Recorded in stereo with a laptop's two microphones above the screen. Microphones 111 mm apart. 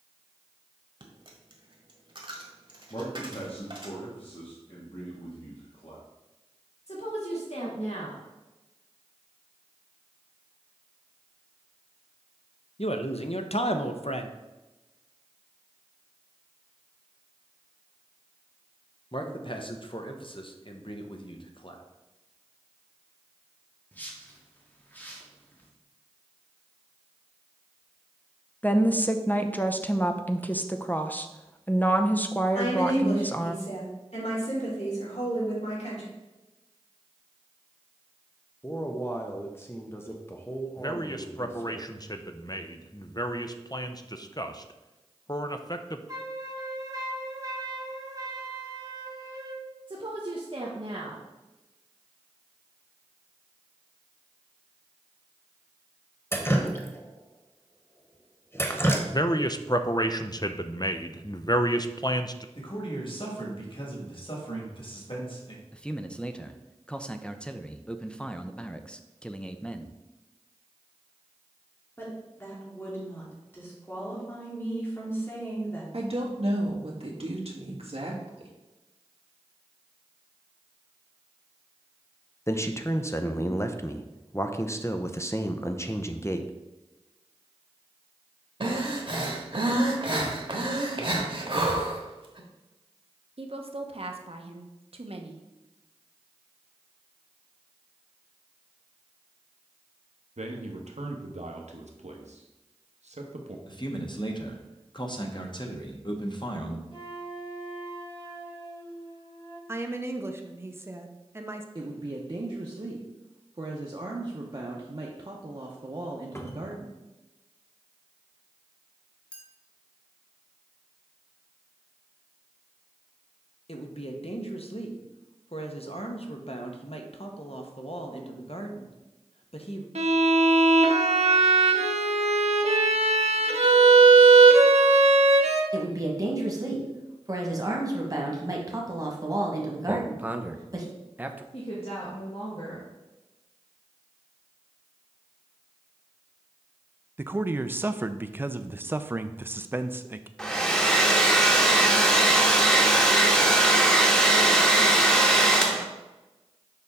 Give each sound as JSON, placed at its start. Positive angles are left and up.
{"t": 1.0, "sound": "a dropped coin", "side_deg": -45, "distance_m": 1.5}
{"t": 2.9, "sound": "a man speaking", "side_deg": 55, "distance_m": 1.3}
{"t": 6.9, "sound": "a woman speaking", "side_deg": 75, "distance_m": 1.8}
{"t": 12.8, "sound": "a man speaking", "side_deg": 65, "distance_m": 0.6}
{"t": 19.1, "sound": "a man speaking", "side_deg": 50, "distance_m": 0.8}
{"t": 23.9, "sound": "a whoosh", "side_deg": 15, "distance_m": 1.5}
{"t": 28.6, "sound": "a woman speaking", "side_deg": 15, "distance_m": 0.6}
{"t": 32.5, "sound": "a woman speaking", "side_deg": 80, "distance_m": 3.0}
{"t": 38.6, "sound": "a man speaking", "side_deg": 20, "distance_m": 0.7}
{"t": 40.8, "sound": "a man speaking", "side_deg": 35, "distance_m": 0.7}
{"t": 46.1, "sound": "a flute", "side_deg": -35, "distance_m": 1.2}
{"t": 49.9, "sound": "a woman speaking", "side_deg": -45, "distance_m": 1.1}
{"t": 56.3, "sound": "dripping", "side_deg": 20, "distance_m": 1.0}
{"t": 59.1, "sound": "a man speaking", "side_deg": 40, "distance_m": 0.5}
{"t": 62.5, "sound": "a man speaking", "side_deg": 50, "distance_m": 1.5}
{"t": 65.7, "sound": "a man speaking", "side_deg": 10, "distance_m": 0.6}
{"t": 72.0, "sound": "a woman speaking", "side_deg": 20, "distance_m": 2.5}
{"t": 75.9, "sound": "a woman speaking", "side_deg": -60, "distance_m": 1.9}
{"t": 82.5, "sound": "a man speaking", "side_deg": 25, "distance_m": 0.6}
{"t": 88.6, "sound": "breathing", "side_deg": -50, "distance_m": 1.0}
{"t": 93.4, "sound": "a woman speaking", "side_deg": -60, "distance_m": 0.8}
{"t": 100.4, "sound": "a man speaking", "side_deg": -85, "distance_m": 0.8}
{"t": 103.7, "sound": "a man speaking", "side_deg": 45, "distance_m": 0.7}
{"t": 106.9, "sound": "a flute", "side_deg": 50, "distance_m": 3.5}
{"t": 109.7, "sound": "a woman speaking", "side_deg": -20, "distance_m": 0.7}
{"t": 111.8, "sound": "a woman speaking", "side_deg": -40, "distance_m": 0.7}
{"t": 116.3, "sound": "a cupboard door", "side_deg": 25, "distance_m": 0.8}
{"t": 119.3, "sound": "a clink", "side_deg": 10, "distance_m": 1.4}
{"t": 123.7, "sound": "a woman speaking", "side_deg": 60, "distance_m": 1.1}
{"t": 129.9, "sound": "a violin", "side_deg": -75, "distance_m": 0.9}
{"t": 135.7, "sound": "a woman speaking", "side_deg": -30, "distance_m": 1.1}
{"t": 139.9, "sound": "a man speaking", "side_deg": -15, "distance_m": 0.8}
{"t": 141.5, "sound": "a woman speaking", "side_deg": 55, "distance_m": 1.5}
{"t": 147.2, "sound": "a man speaking", "side_deg": -20, "distance_m": 0.5}
{"t": 150.4, "sound": "a hair dryer", "side_deg": 5, "distance_m": 0.7}